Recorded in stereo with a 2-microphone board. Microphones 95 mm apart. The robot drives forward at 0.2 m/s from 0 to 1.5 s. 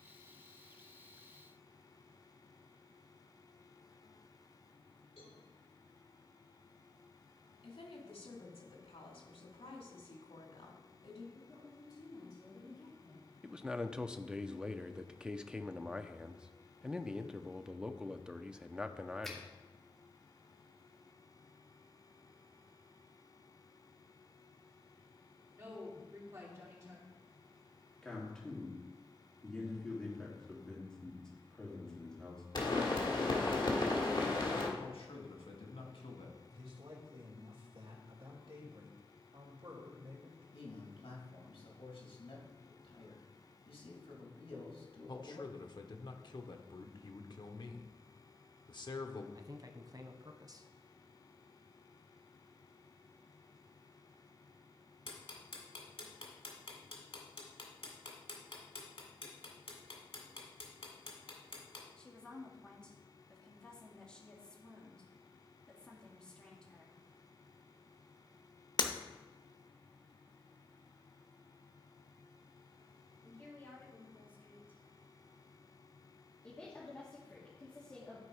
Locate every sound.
5.2 s a cowbell: 90° left, 3.5 m
7.6 s a woman speaking: 85° left, 2 m
11.3 s a woman speaking: 45° left (ahead or behind), 2.5 m
13.4 s a man speaking: 10° right (ahead or behind), 0.6 m
19.2 s a finger snap: 5° left (ahead or behind), 2 m
25.6 s a woman speaking: 30° right (ahead or behind), 3 m
28.0 s a man speaking: 5° left (ahead or behind), 3 m
32.5 s a pop: 55° left (ahead or behind), 1.7 m
34.8 s a man speaking: 85° left, 2 m
36.5 s a man speaking: 60° right (ahead or behind), 2.5 m
40.5 s a man speaking: 75° left (ahead or behind), 2.5 m
45.1 s a man speaking: 50° left (ahead or behind), 0.9 m
49.4 s a man speaking: 40° right (ahead or behind), 0.8 m
55.1 s ticking: 75° left (ahead or behind), 1.9 m
62.0 s a woman speaking: 10° left (ahead or behind), 2 m
68.8 s breaking glass: 50° left (ahead or behind), 0.8 m
73.2 s a woman speaking: 20° left (ahead or behind), 3.5 m
76.4 s a woman speaking: 20° left (ahead or behind), 1.7 m